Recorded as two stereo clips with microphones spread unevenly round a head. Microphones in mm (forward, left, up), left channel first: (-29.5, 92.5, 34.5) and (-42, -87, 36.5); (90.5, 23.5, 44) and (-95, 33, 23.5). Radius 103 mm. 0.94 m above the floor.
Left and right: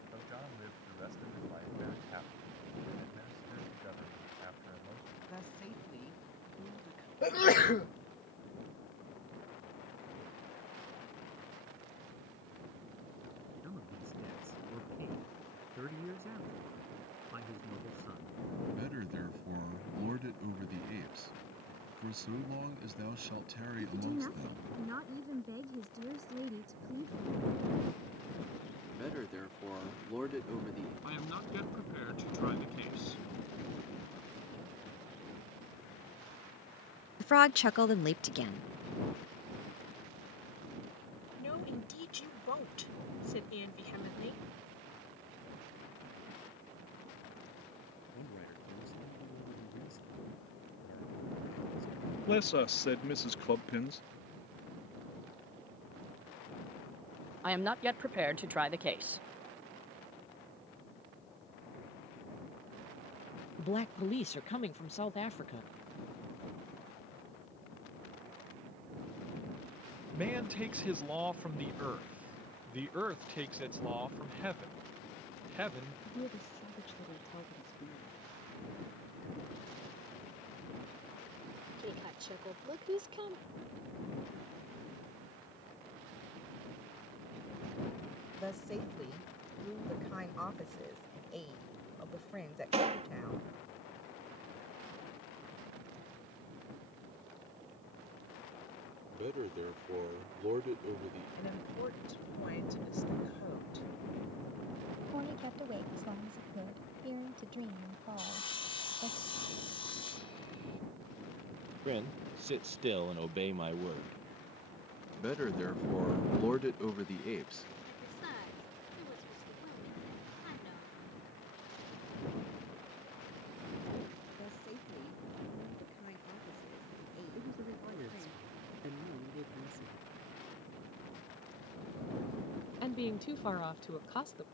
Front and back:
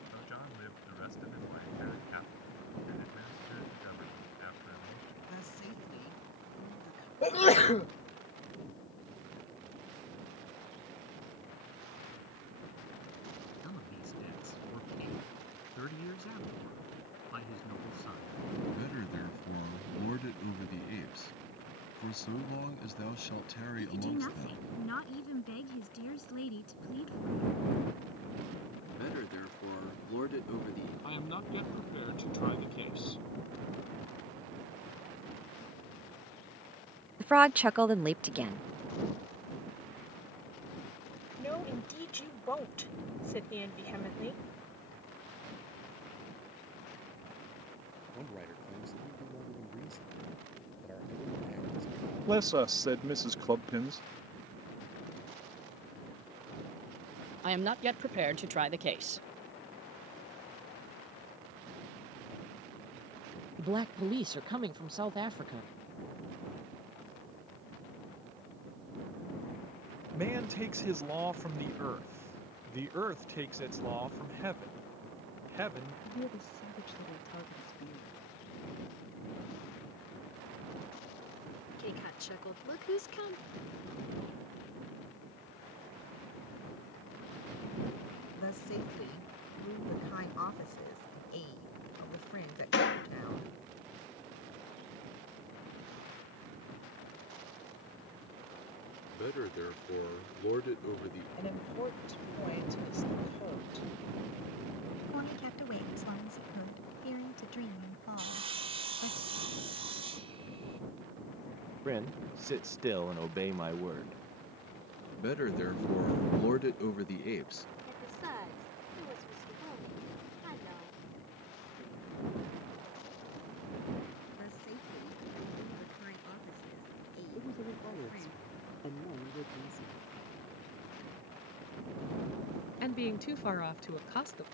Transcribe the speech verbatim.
Though John lived the rest of his life there after he administered the government after a most thus safely ruled the Some of these debts were paid thirty years after by his noble son. Better therefore lord it over the apes, for so long as thou shalt tarry amongst do nothing, them, not even beg his dearest lady to plead for him. Better therefore lord it over the apes. I am not yet prepared to try the case. The frog chuckled and leaped again. No, indeed you won't, said Ian vehemently. One writer claims that you longer than reason, but our holy account is... Bless us, said Missus Clubpins. I am not yet prepared to try the case. The black police are coming from South Africa. Man takes his law from the earth. The earth takes its law from heaven. Heaven... I hear the savage little tug of his beard. K-Cat chuckled. Look who's come. Thus safely ruled the high offices and aid of the friends at Coopertown. Better, therefore, lord it over the... An important point is the coat. Only kept awake as long as it could, fearing to dream and fall. But... Friend, sit still and obey my word. Better, therefore, lord it over the apes. And besides, who was Mister Williams? I know. Thus safely ruled the high offices and aid of the friends. And men with reason. And being too far off to accost the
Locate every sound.
0.1 s a man speaking: 20° right
5.2 s a woman speaking: 5° left
7.2 s a sneeze: 50° left
13.6 s a man speaking: 15° right
18.7 s a man speaking: 45° right
23.8 s a woman speaking: 20° right
28.9 s a man speaking: 5° right
31.0 s a woman speaking: 60° left
37.2 s a woman speaking: 95° left
41.4 s a woman speaking: 75° left
48.1 s a man speaking: 90° left
52.3 s a man speaking: 110° left
57.4 s a woman speaking: 170° right
63.6 s a man speaking: 125° left
70.1 s a man speaking: 160° right
76.0 s a woman speaking: 30° left
81.8 s a woman speaking: 25° right
88.4 s a woman speaking: 5° right
92.7 s a gunshot: 35° right
99.1 s a man speaking: 35° right
101.4 s a woman speaking: 55° left
105.1 s a woman speaking: 25° right
108.2 s sawing: 135° left
111.8 s a man speaking: 125° right
115.2 s a man speaking: 5° left
117.9 s a woman speaking: 100° left
124.3 s a woman speaking: 25° left
127.3 s a man speaking: 65° right
132.8 s a woman speaking: 25° left